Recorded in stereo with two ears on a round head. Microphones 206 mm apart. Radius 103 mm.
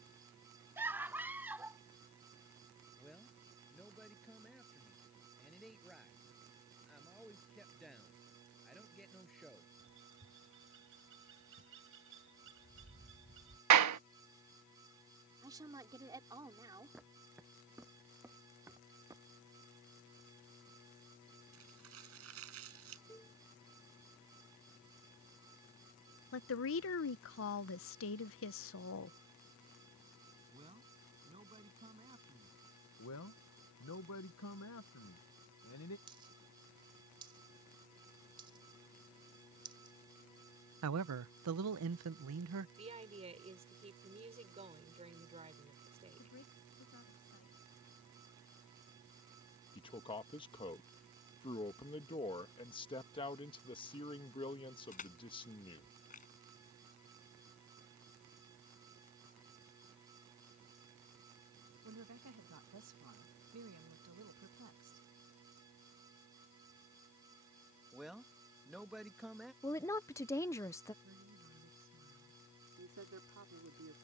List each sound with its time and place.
0.8 s a scream: 10° right (ahead or behind); by 1.8 s 5° right (ahead or behind)
3.0 s a man speaking: centre (ahead or behind)
9.8 s a bird: 55° right (ahead or behind)
13.7 s a clap: 80° right
15.4 s a woman speaking: 15° right (ahead or behind)
16.9 s footsteps: 5° right (ahead or behind); by 19.2 s 15° right (ahead or behind)
21.5 s crumpling: 65° right (ahead or behind)
23.1 s a cowbell: 10° left (ahead or behind)
26.3 s a woman speaking: 55° left (ahead or behind)
30.5 s a man speaking: 25° right (ahead or behind)
33.0 s a man speaking: 65° left (ahead or behind)
36.1 s a dropped coin: 20° right (ahead or behind)
40.8 s a man speaking: 65° right (ahead or behind)
42.8 s a woman speaking: 25° right (ahead or behind)
46.2 s a woman speaking: 60° left (ahead or behind)
49.8 s a man speaking: 20° left (ahead or behind)
54.9 s crushing: 35° left (ahead or behind)
61.8 s a woman speaking: 70° right (ahead or behind)
67.9 s a man speaking: centre (ahead or behind)
69.6 s a woman speaking: 10° left (ahead or behind)
71.0 s a woman speaking: 55° right (ahead or behind)
72.8 s a woman speaking: 65° right (ahead or behind)